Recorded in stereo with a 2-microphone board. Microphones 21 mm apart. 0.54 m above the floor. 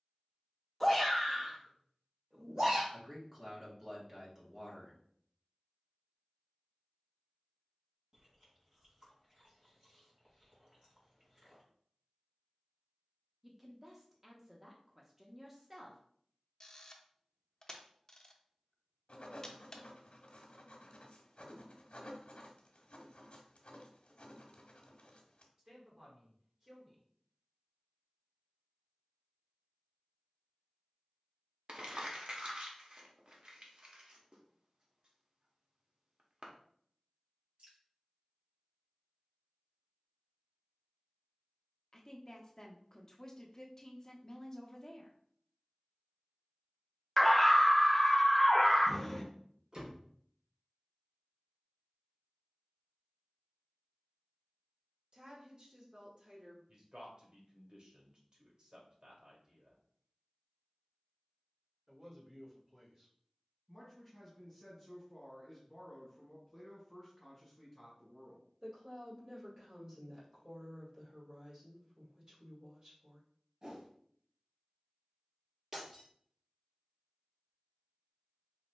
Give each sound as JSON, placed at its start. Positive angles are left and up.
{"t": 0.8, "sound": "a shout", "side_deg": 0, "distance_m": 0.9}
{"t": 2.9, "sound": "a man speaking", "side_deg": -30, "distance_m": 1.3}
{"t": 8.1, "sound": "chewing", "side_deg": -50, "distance_m": 1.7}
{"t": 13.4, "sound": "a woman speaking", "side_deg": -15, "distance_m": 0.6}
{"t": 16.6, "sound": "a camera shutter", "side_deg": 25, "distance_m": 0.6}
{"t": 19.1, "sound": "writing", "side_deg": 80, "distance_m": 0.8}
{"t": 25.6, "sound": "a man speaking", "side_deg": -35, "distance_m": 2.0}
{"t": 31.7, "sound": "crumpling", "side_deg": -55, "distance_m": 0.9}
{"t": 37.6, "sound": "dripping", "side_deg": -70, "distance_m": 2.0}
{"t": 41.9, "sound": "a woman speaking", "side_deg": 25, "distance_m": 0.7}
{"t": 47.2, "sound": "a scream", "side_deg": 10, "distance_m": 0.6}
{"t": 49.7, "sound": "a door slam", "side_deg": -45, "distance_m": 2.5}
{"t": 55.1, "sound": "a woman speaking", "side_deg": -50, "distance_m": 1.0}
{"t": 56.7, "sound": "a man speaking", "side_deg": -50, "distance_m": 1.6}
{"t": 61.9, "sound": "a man speaking", "side_deg": -35, "distance_m": 1.8}
{"t": 63.7, "sound": "a man speaking", "side_deg": 10, "distance_m": 1.6}
{"t": 68.6, "sound": "a woman speaking", "side_deg": -35, "distance_m": 1.8}
{"t": 73.6, "sound": "a whoosh", "side_deg": -40, "distance_m": 1.3}
{"t": 75.7, "sound": "breaking glass", "side_deg": -30, "distance_m": 1.8}